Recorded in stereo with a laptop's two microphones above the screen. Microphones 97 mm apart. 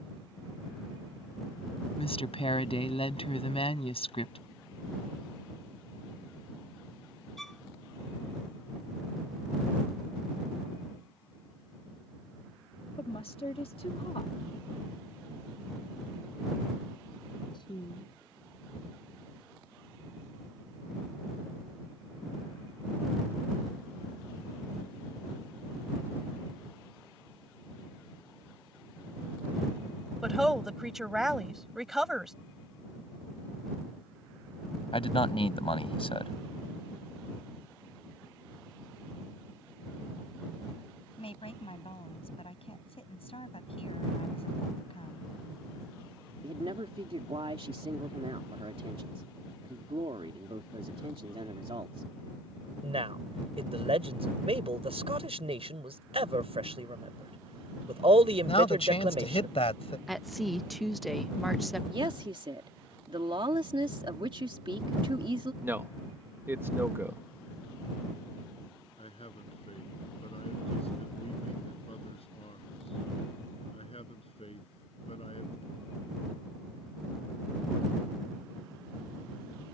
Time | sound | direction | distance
2.0 | a woman speaking | 70° left (ahead or behind) | ?
7.4 | a violin | centre (ahead or behind) | ?
13.0 | a woman speaking | 70° left (ahead or behind) | ?
17.5 | a woman speaking | 50° left (ahead or behind) | ?
30.2 | a woman speaking | 5° right (ahead or behind) | ?
34.9 | a man speaking | 70° left (ahead or behind) | ?
41.2 | a woman speaking | 75° left (ahead or behind) | ?
46.4 | a man speaking | 70° right (ahead or behind) | ?
52.8 | a man speaking | 80° right | ?
58.5 | a man speaking | 80° left | ?
60.1 | a woman speaking | centre (ahead or behind) | ?
61.9 | a woman speaking | 55° right (ahead or behind) | ?
65.6 | a man speaking | 25° right (ahead or behind) | ?
69.0 | a man speaking | 80° left | ?